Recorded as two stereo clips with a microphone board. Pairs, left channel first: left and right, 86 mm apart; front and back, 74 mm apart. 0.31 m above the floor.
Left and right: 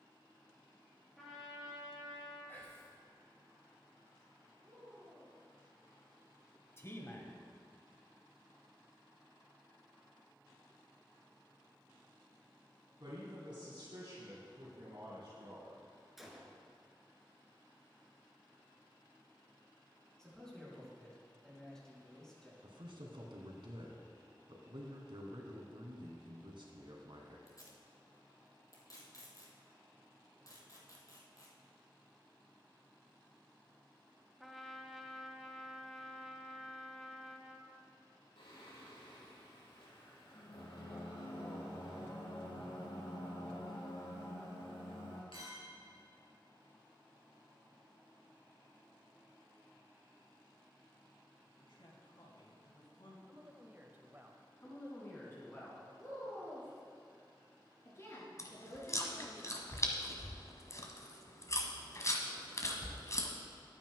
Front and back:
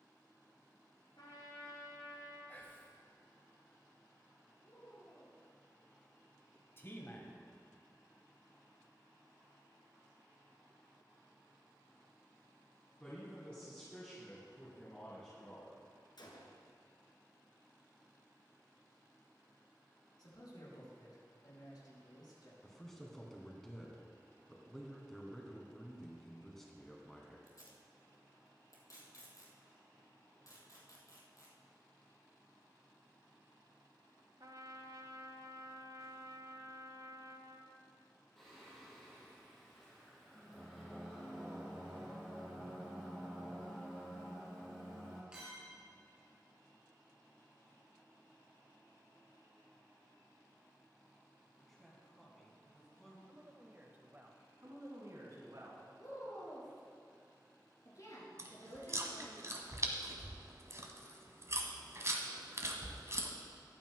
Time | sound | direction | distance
1.2 | a trumpet | straight ahead | 4.5 m
2.5 | whispering | 45° left | 1.8 m
4.6 | a woman speaking | 30° right | 3.5 m
6.8 | a man speaking | 45° left | 1.7 m
13.0 | a man speaking | 75° right | 3 m
16.2 | a gunshot | 5° right | 1.7 m
20.2 | a man speaking | 5° left | 4 m
22.6 | a man speaking | 85° right | 2.5 m
27.5 | tape being pulled | 40° left | 2.5 m
34.4 | a trumpet | straight behind | 0.9 m
38.4 | singing | 90° left | 3.5 m
45.3 | a clink | 105° left | 3.5 m
51.6 | a man speaking | 85° left | 3.5 m
53.3 | a woman speaking | 135° right | 1.4 m
54.6 | a woman speaking | 150° left | 3.5 m
56.0 | a woman speaking | 35° left | 5 m
58.4 | chewing | 135° left | 1.3 m